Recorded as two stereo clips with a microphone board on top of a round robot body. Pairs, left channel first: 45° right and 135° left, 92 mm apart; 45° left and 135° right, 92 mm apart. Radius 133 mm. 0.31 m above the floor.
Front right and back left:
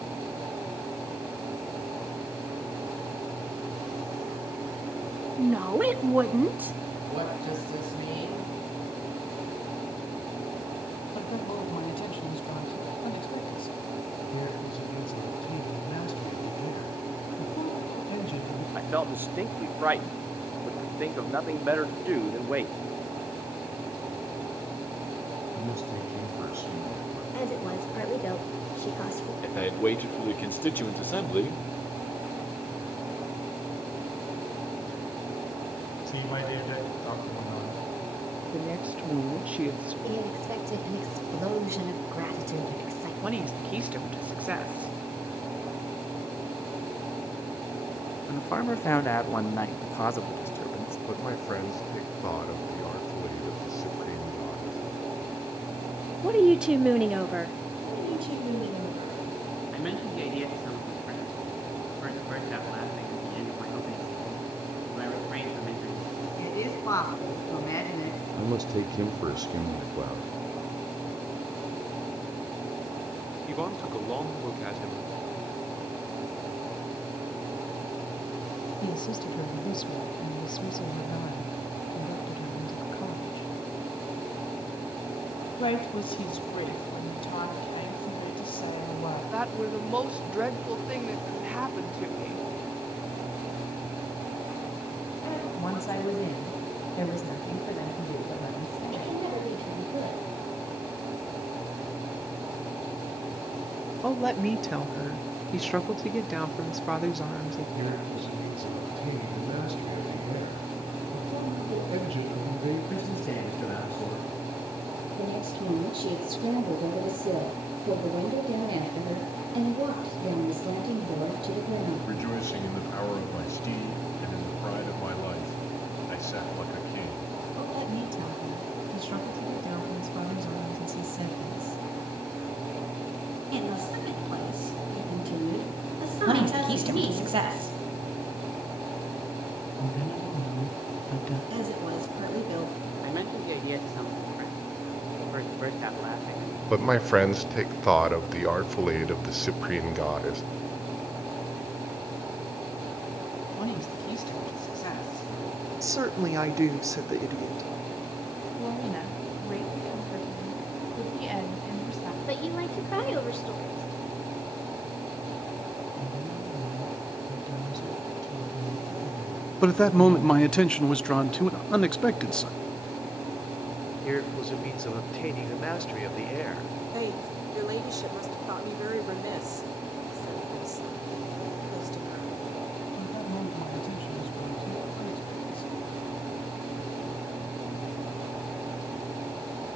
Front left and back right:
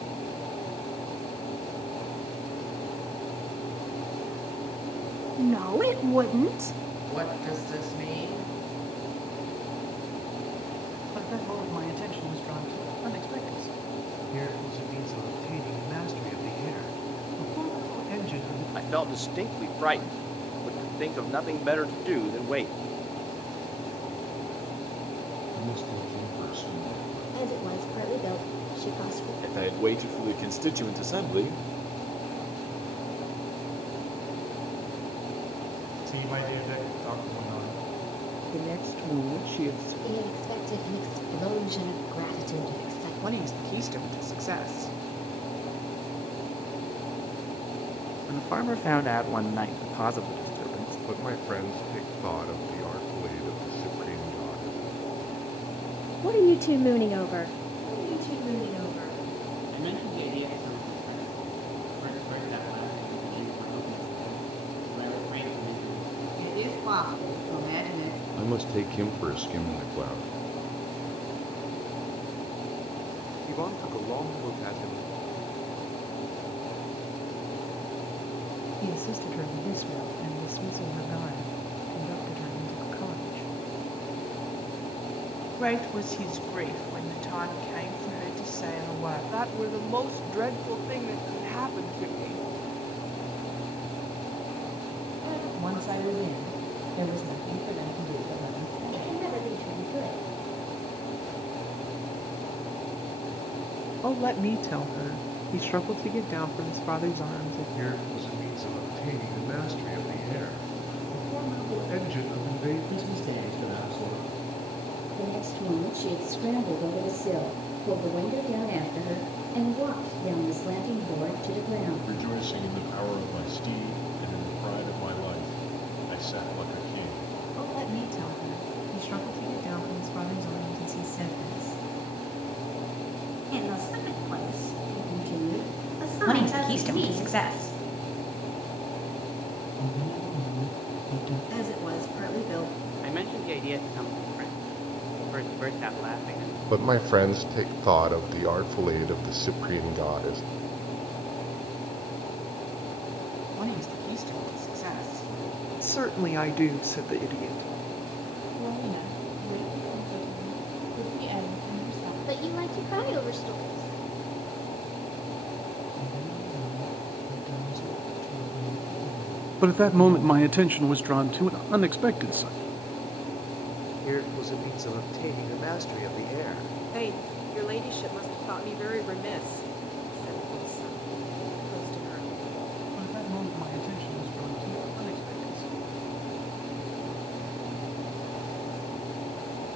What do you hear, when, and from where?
5.4 s a woman speaking: 170° right, 1.1 m
7.1 s a woman speaking: 140° left, 8.5 m
11.1 s a man speaking: 60° right, 3 m
14.3 s a man speaking: 35° right, 4 m
18.8 s a man speaking: 140° left, 0.9 m
25.5 s a man speaking: 165° right, 6 m
27.3 s a woman speaking: 15° left, 1.6 m
29.4 s a man speaking: 100° right, 1.7 m
36.1 s a man speaking: 85° right, 5 m
38.5 s a woman speaking: 165° right, 0.9 m
40.0 s a woman speaking: 80° left, 2.5 m
43.2 s a woman speaking: 160° right, 1.2 m
48.3 s a man speaking: 5° right, 1.2 m
51.1 s a man speaking: 20° right, 1.2 m
56.2 s a woman speaking: 65° left, 0.9 m
57.8 s a woman speaking: 110° left, 6.5 m
59.7 s a man speaking: 140° right, 4.5 m
66.4 s a man speaking: 105° right, 4 m
68.4 s a man speaking: 150° left, 1.2 m
73.5 s a man speaking: 55° left, 1.4 m
78.8 s a woman speaking: 20° right, 1.9 m
85.6 s a woman speaking: 35° right, 2.5 m
89.3 s a woman speaking: 165° right, 1.0 m
95.2 s a woman speaking: 100° right, 2.5 m
98.9 s a woman speaking: 160° left, 9 m
104.0 s a woman speaking: 45° left, 0.9 m
107.8 s a man speaking: 135° left, 6.5 m
112.9 s a man speaking: 115° right, 6 m
115.2 s a woman speaking: 165° left, 6.5 m
122.1 s a man speaking: 10° left, 2.5 m
127.6 s a woman speaking: 110° left, 4 m
133.5 s a woman speaking: 160° left, 6.5 m
136.3 s a woman speaking: 125° left, 3 m
139.8 s a woman speaking: 25° left, 2.5 m
141.5 s a woman speaking: 115° left, 6 m
143.0 s a man speaking: 160° left, 1.8 m
146.7 s a man speaking: 140° right, 1.3 m
153.6 s a woman speaking: 80° right, 4.5 m
155.8 s a woman speaking: 100° left, 1.7 m
158.6 s a woman speaking: 140° right, 3.5 m
162.2 s a woman speaking: 15° left, 1.9 m
166.0 s a woman speaking: 95° left, 2 m
169.6 s a man speaking: 110° right, 0.9 m
174.0 s a man speaking: 30° left, 2.0 m
176.9 s a woman speaking: 115° left, 1.8 m
183.0 s a man speaking: 60° right, 3 m